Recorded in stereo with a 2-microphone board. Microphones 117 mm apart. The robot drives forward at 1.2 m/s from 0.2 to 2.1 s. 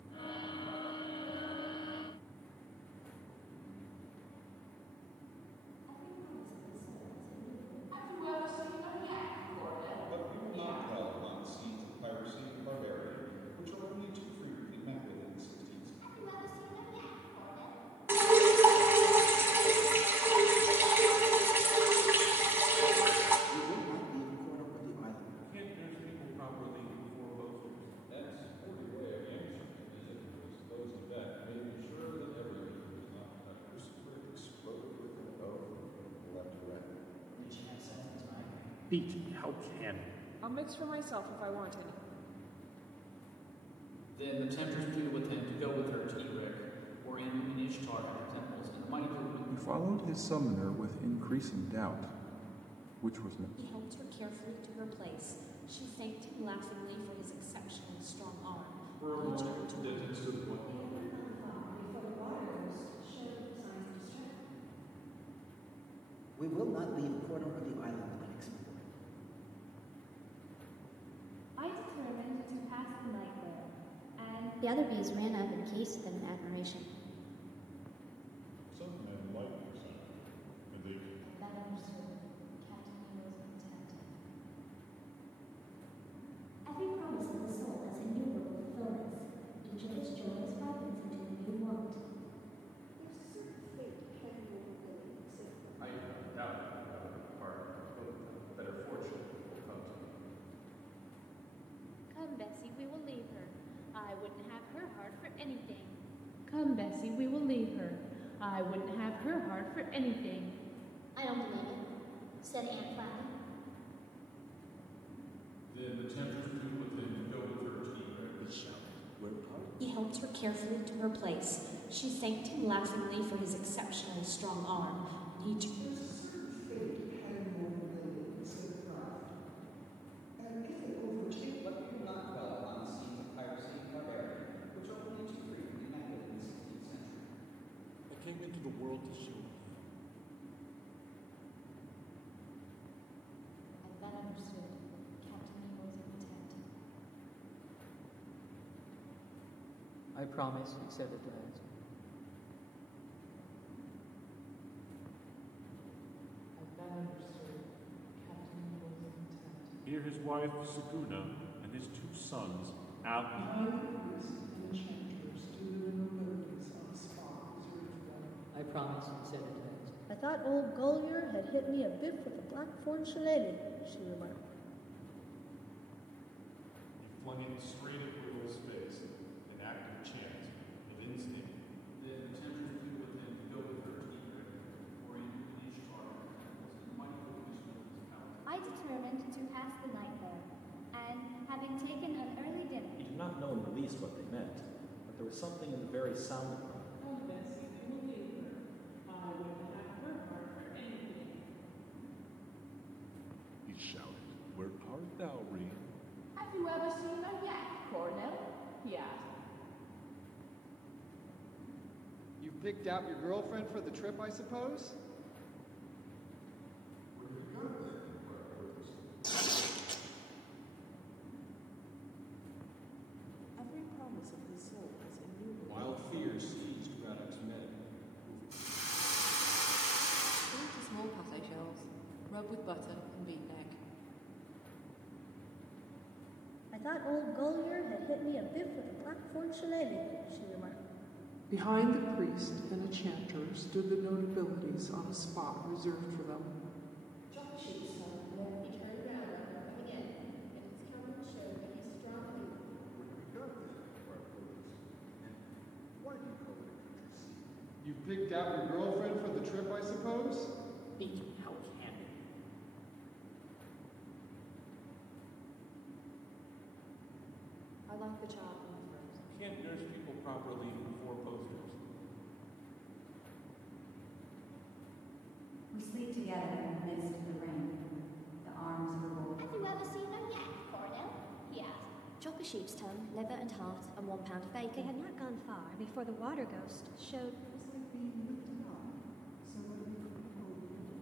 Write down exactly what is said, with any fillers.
But we will not dwell upon the scenes of piracy and barbarity, which are only too frequently met with in the sixteenth century. Have you ever seen them yet, Beat, how can you? I'll mix for myself if I want any. Then the temptress pleaded with him to go with her to Erech, wherein in Ishtar had her temples, and the mighty people. He followed his summoner with increasing doubt, which was next. He helped her carefully to her place. She thanked him laughingly for his exceptionally strong arm. For a moment, Denton stood one We will not leave a corner of the island unexplored. I determined to pass the night there, and the other bees ran up and gazed at them in admiration. Some men like their son, and they that understood. Captain was content. Every promise of the soul has innumerable fulfillments. Each of its joys ripens into a new want. I doubt it, but better fortune will come to me. Come, Bessie, we will leave her. I wouldn't have her heart for anything. Come, Bessie, we will leave her. I wouldn't have her heart for anything. I don't believe it, said Aunt Flatty. Then the temptress pleaded with him to go with her to Erech. He helped her carefully to her place. She thanked him laughingly for his exceptionally strong arm. He took into the world to show me. And that understood. Captain Nemo's intent. I promise, accepted the answer. And that understood. Captain Nemo's intent. Here his wife Saguna and his two sons, Al. I promise, said it. I thought old Gulliver had hit me a bit with a blackthorn shillelagh, she remarked. He flung it straight at Willow's face, an act of chance, of instinct. Then the temptress pleaded with him to go with her to Erech, or in Ishtar, and mighty wisdom of his power. I determined to pass the night there, and having taken an early dinner. He did not know in the least what they meant, but there was something in the very sound of them. Oh, Bessie, they will leave her. I wouldn't have her heart for anything. He shouted, "Where art thou, Rhea?" Have you ever seen a yak, Cornell? He asked. You picked out your girlfriend for the trip, I suppose? Where did you go then? Every promise of his soul has innumerable. Wild fear seized Braddock's men. Two small pate shells, rubbed with butter and beaten egg. I thought old Gulliver had hit me a bit with a blackthorn shillelagh, she remarked. Behind the priest and a chanter stood the notabilities on a spot reserved for them. Drop shoes, son. He turned around and up again, and his countenance showed that he strongly. Where did we go then? And why do you call it a country seat? You picked out your girlfriend for the trip, I suppose? Beat me, how can you? I locked the child from the first. Can't nurse people properly before posters. We sleep together in the midst of the rain. The arms were rolled. Have you ever seen a yak, Cornell? He asked. Chop a sheep's tongue, liver and heart, and one pound of bacon. They had not gone far before the water ghost showed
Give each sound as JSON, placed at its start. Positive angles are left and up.
{"t": 5.9, "sound": "a woman speaking", "side_deg": 45, "distance_m": 4.5}
{"t": 7.9, "sound": "a woman speaking", "side_deg": -40, "distance_m": 5.0}
{"t": 10.1, "sound": "a man speaking", "side_deg": -65, "distance_m": 2.5}
{"t": 16.0, "sound": "a woman speaking", "side_deg": 65, "distance_m": 2.0}
{"t": 18.1, "sound": "dripping", "side_deg": -20, "distance_m": 1.1}
{"t": 23.5, "sound": "a man speaking", "side_deg": 45, "distance_m": 1.4}
{"t": 25.3, "sound": "a man speaking", "side_deg": -15, "distance_m": 3.0}
{"t": 28.1, "sound": "a man speaking", "side_deg": 70, "distance_m": 2.0}
{"t": 33.7, "sound": "a man speaking", "side_deg": 60, "distance_m": 2.0}
{"t": 37.3, "sound": "a man speaking", "side_deg": -30, "distance_m": 4.5}
{"t": 38.9, "sound": "a man speaking", "side_deg": -20, "distance_m": 0.5}
{"t": 40.4, "sound": "a woman speaking", "side_deg": -40, "distance_m": 0.6}
{"t": 44.2, "sound": "a man speaking", "side_deg": 70, "distance_m": 2.0}
{"t": 49.5, "sound": "a man speaking", "side_deg": -25, "distance_m": 0.6}
{"t": 53.6, "sound": "a woman speaking", "side_deg": -40, "distance_m": 1.2}
{"t": 59.0, "sound": "a man speaking", "side_deg": -55, "distance_m": 1.9}
{"t": 60.7, "sound": "a woman speaking", "side_deg": -50, "distance_m": 2.5}
{"t": 66.4, "sound": "a man speaking", "side_deg": 10, "distance_m": 1.5}
{"t": 71.6, "sound": "a woman speaking", "side_deg": -55, "distance_m": 1.1}
{"t": 74.6, "sound": "a woman speaking", "side_deg": -30, "distance_m": 0.7}
{"t": 78.7, "sound": "a man speaking", "side_deg": -70, "distance_m": 1.8}
{"t": 81.2, "sound": "a woman speaking", "side_deg": -35, "distance_m": 4.0}
{"t": 86.7, "sound": "a woman speaking", "side_deg": 5, "distance_m": 4.5}
{"t": 93.0, "sound": "a woman speaking", "side_deg": -65, "distance_m": 1.6}
{"t": 95.8, "sound": "a man speaking", "side_deg": -30, "distance_m": 4.0}
{"t": 102.1, "sound": "a woman speaking", "side_deg": 10, "distance_m": 0.7}
{"t": 106.5, "sound": "a woman speaking", "side_deg": 10, "distance_m": 0.5}
{"t": 111.2, "sound": "a woman speaking", "side_deg": -35, "distance_m": 1.7}
{"t": 115.7, "sound": "a man speaking", "side_deg": 50, "distance_m": 3.5}
{"t": 118.4, "sound": "a man speaking", "side_deg": -45, "distance_m": 1.0}
{"t": 119.8, "sound": "a woman speaking", "side_deg": -50, "distance_m": 1.1}
{"t": 125.8, "sound": "a woman speaking", "side_deg": -70, "distance_m": 3.0}
{"t": 131.6, "sound": "a man speaking", "side_deg": 55, "distance_m": 1.8}
{"t": 138.1, "sound": "a man speaking", "side_deg": -45, "distance_m": 0.8}
{"t": 143.8, "sound": "a woman speaking", "side_deg": 50, "distance_m": 1.7}
{"t": 150.2, "sound": "a man speaking", "side_deg": 30, "distance_m": 0.5}
{"t": 156.6, "sound": "a woman speaking", "side_deg": 5, "distance_m": 1.6}
{"t": 159.9, "sound": "a man speaking", "side_deg": -15, "distance_m": 0.8}
{"t": 163.3, "sound": "a woman speaking", "side_deg": -70, "distance_m": 3.5}
{"t": 168.5, "sound": "a man speaking", "side_deg": -50, "distance_m": 1.3}
{"t": 170.1, "sound": "a woman speaking", "side_deg": 35, "distance_m": 0.6}
{"t": 177.0, "sound": "a man speaking", "side_deg": 60, "distance_m": 1.6}
{"t": 182.0, "sound": "a man speaking", "side_deg": 35, "distance_m": 4.5}
{"t": 188.5, "sound": "a woman speaking", "side_deg": -35, "distance_m": 1.0}
{"t": 193.0, "sound": "a man speaking", "side_deg": 15, "distance_m": 0.7}
{"t": 196.9, "sound": "a woman speaking", "side_deg": 50, "distance_m": 1.8}
{"t": 203.7, "sound": "a man speaking", "side_deg": -15, "distance_m": 0.5}
{"t": 206.4, "sound": "a woman speaking", "side_deg": -30, "distance_m": 0.7}
{"t": 212.4, "sound": "a woman speaking", "side_deg": -5, "distance_m": 0.5}
{"t": 217.2, "sound": "a man speaking", "side_deg": -50, "distance_m": 4.5}
{"t": 219.2, "sound": "tearing paper", "side_deg": 40, "distance_m": 0.6}
{"t": 223.6, "sound": "a woman speaking", "side_deg": 25, "distance_m": 1.0}
{"t": 225.7, "sound": "a man speaking", "side_deg": -35, "distance_m": 1.2}
{"t": 228.5, "sound": "a drill", "side_deg": 80, "distance_m": 2.5}
{"t": 230.5, "sound": "a woman speaking", "side_deg": 40, "distance_m": 0.8}
{"t": 236.7, "sound": "a woman speaking", "side_deg": 25, "distance_m": 0.9}
{"t": 241.5, "sound": "a woman speaking", "side_deg": -35, "distance_m": 0.8}
{"t": 247.3, "sound": "a woman speaking", "side_deg": 35, "distance_m": 2.5}
{"t": 248.6, "sound": "a woman speaking", "side_deg": 75, "distance_m": 3.0}
{"t": 253.0, "sound": "a man speaking", "side_deg": 25, "distance_m": 1.2}
{"t": 257.8, "sound": "a woman speaking", "side_deg": 10, "distance_m": 1.3}
{"t": 261.0, "sound": "a man speaking", "side_deg": 40, "distance_m": 1.1}
{"t": 267.9, "sound": "a woman speaking", "side_deg": -35, "distance_m": 1.1}
{"t": 269.2, "sound": "a man speaking", "side_deg": 40, "distance_m": 1.2}
{"t": 275.7, "sound": "a woman speaking", "side_deg": 25, "distance_m": 4.0}
{"t": 279.4, "sound": "a woman speaking", "side_deg": 55, "distance_m": 1.3}
{"t": 282.2, "sound": "a woman speaking", "side_deg": 0, "distance_m": 0.5}
{"t": 284.8, "sound": "a woman speaking", "side_deg": -5, "distance_m": 0.6}
{"t": 287.4, "sound": "a woman speaking", "side_deg": 40, "distance_m": 1.2}